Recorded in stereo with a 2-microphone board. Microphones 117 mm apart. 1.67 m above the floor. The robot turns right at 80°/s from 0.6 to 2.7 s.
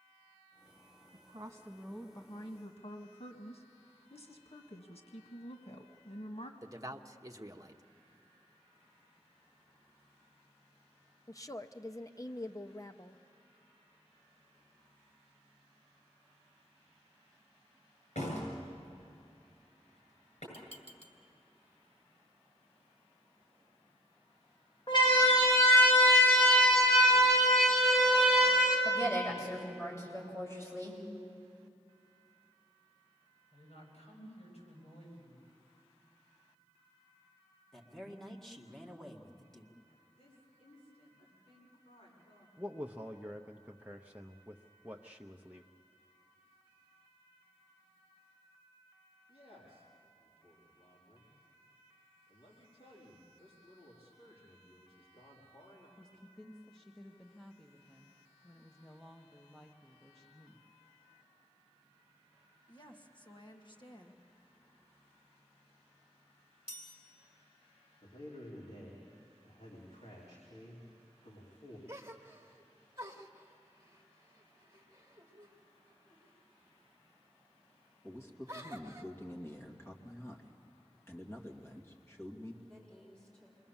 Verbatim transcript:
Across the road, behind her pearl curtains, Missus Perkins was keeping lookout and remarked, "The devout Israelite." In short, it is an amiable rabble. Forget it, observed the barkeeper cautiously. I did not come here to annoy you. That very night she ran away with the Duke. What was all Europe in comparison with what she was leaving? Yes, reported Loudon. And let me tell you, this little excursion of yours has gone far enough. I was convinced that she could have been happy with him when it was no longer likely that she knew. Yes, so I understand. But later in the day, a heavy crash came from a full. A wisp of flame floating in the air caught my eye, and another glance showed me that Ames took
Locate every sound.
1.1 s a woman speaking: 55° right, 1.7 m; by 6.5 s 70° left, 1.7 m
6.6 s a man speaking: 30° right (ahead or behind), 1.1 m
11.3 s a woman speaking: 30° left (ahead or behind), 0.7 m
18.1 s a door slam: 85° left, 7.5 m
20.5 s dishes clattering: 60° left (ahead or behind), 1.4 m
24.9 s a siren: 45° left (ahead or behind), 2 m; by 28.8 s centre (ahead or behind), 7 m
28.9 s a woman speaking: 25° left (ahead or behind), 7 m
33.5 s a woman speaking: 75° left (ahead or behind), 9 m
37.7 s a man speaking: 5° left (ahead or behind), 2 m
39.9 s a woman speaking: 60° left (ahead or behind), 6.5 m
42.6 s a man speaking: 15° right (ahead or behind), 0.7 m
49.3 s a man speaking: 55° left (ahead or behind), 4.5 m
56.0 s a woman speaking: 5° left (ahead or behind), 1.3 m
62.7 s a woman speaking: 40° left (ahead or behind), 1.9 m
66.7 s a chime: 85° left, 3.5 m
68.0 s a man speaking: 70° left (ahead or behind), 3.5 m
71.9 s a gasp: 25° right (ahead or behind), 1.5 m
78.0 s a man speaking: 20° left (ahead or behind), 2 m
82.7 s a woman speaking: 10° left (ahead or behind), 5 m